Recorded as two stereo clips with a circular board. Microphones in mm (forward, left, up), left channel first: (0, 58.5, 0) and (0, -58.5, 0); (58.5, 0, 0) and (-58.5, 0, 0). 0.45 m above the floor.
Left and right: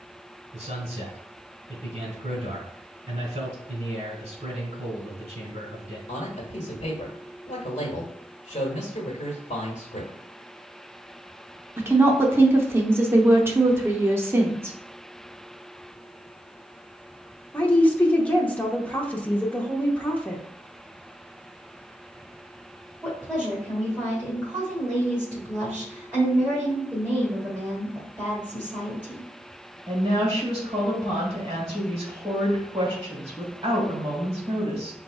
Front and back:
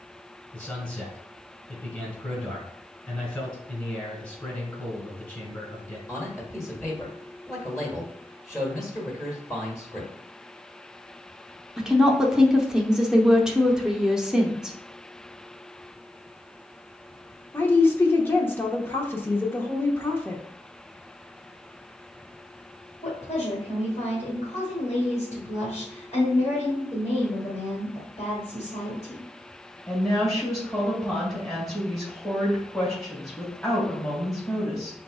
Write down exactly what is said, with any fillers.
The sun set. It began to grow dark, and I felt in the air the spreading cold of the chamber of death. On it, a piece of paper, like a label, showed Mister Wicker's fine script. I cannot but think of things as they were two or three years since. Why do you speak against all the prophecies of the holy prophet? What pleasure can we find in causing ladies to blush and meriting the name of a man of bad society? And now she was called upon to answer these horrid questions without a moment's notice.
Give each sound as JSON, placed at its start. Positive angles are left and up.
{"t": 0.5, "sound": "a man speaking", "azimuth_deg": -65, "distance_m": 1.6}
{"t": 6.1, "sound": "a man speaking", "azimuth_deg": 80, "distance_m": 1.4}
{"t": 11.8, "sound": "a woman speaking", "azimuth_deg": -105, "distance_m": 0.7}
{"t": 17.5, "sound": "a woman speaking", "azimuth_deg": 35, "distance_m": 0.7}
{"t": 23.0, "sound": "a woman speaking", "azimuth_deg": -5, "distance_m": 1.9}
{"t": 29.9, "sound": "a woman speaking", "azimuth_deg": -60, "distance_m": 1.6}